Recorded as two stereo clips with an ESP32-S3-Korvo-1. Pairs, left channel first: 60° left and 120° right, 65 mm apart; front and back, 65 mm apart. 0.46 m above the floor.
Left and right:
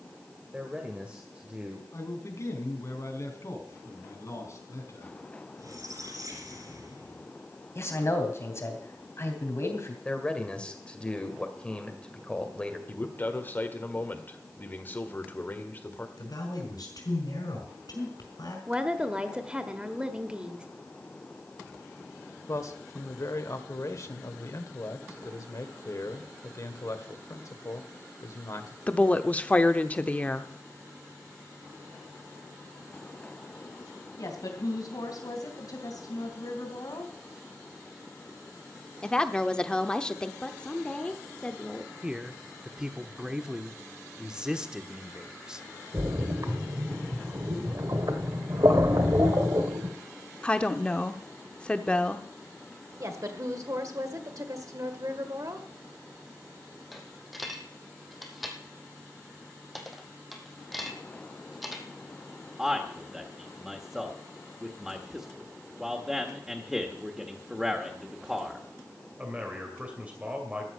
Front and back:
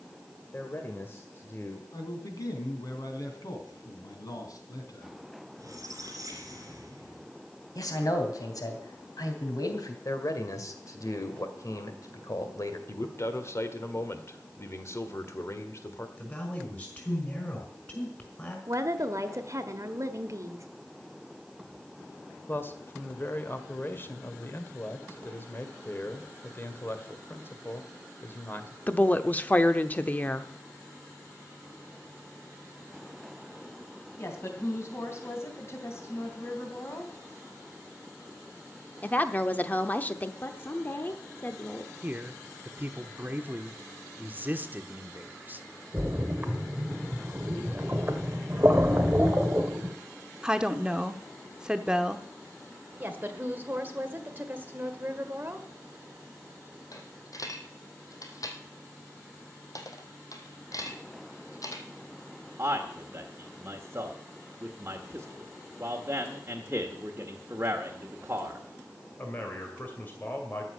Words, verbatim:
their readiness to do. I will begin where I left off in my last letter. Yes, I know, Jane said. I have been waiting for their readiness to do what came to be called later. He whipped out of sight in a moment, leaving Silver to arrange the park. The valley was too narrow, too flat. Whether the lights of heaven are living beings. Whilst from the very operation of the intellect, it is made clear that the intellectual principle is united. The bullet was fired into the air. Yes, but whose horse was it that took us to North Riverboro? If Abner was at home, I should think, but someday, said the old. Here, the people bravely resisted the invaders. I don't know, said Belle. Yes, but whose horse was it that took us to North Riverboro? I killed that thief myself, with my pistol, while them and Hid were getting Ferrara into the car. A merrier Christmas love might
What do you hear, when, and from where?
0.5 s a man speaking: 50° right, 1.5 m
1.9 s a man speaking: 20° left, 3.5 m
5.6 s a squeak: 145° right, 4 m
7.8 s a man speaking: 15° left, 3 m
10.1 s a man speaking: 10° right, 2 m
12.9 s a man speaking: 15° left, 1.7 m
16.2 s a man speaking: 65° left, 5 m
18.7 s a woman speaking: 170° left, 1.4 m
22.5 s a man speaking: 45° left, 1.5 m
28.9 s a woman speaking: 25° left, 0.8 m
34.2 s a woman speaking: 45° left, 3 m
39.0 s a woman speaking: 5° left, 0.8 m
40.4 s a woman speaking: straight ahead, 1.1 m
42.0 s a man speaking: 175° left, 1.0 m
45.9 s a splash: 125° right, 1.2 m
50.4 s a woman speaking: 115° left, 0.9 m
53.0 s a woman speaking: 125° right, 1.6 m
56.9 s a dropped coin: 30° right, 2.0 m
62.6 s a man speaking: 165° left, 1.4 m
69.2 s a man speaking: 55° right, 2.5 m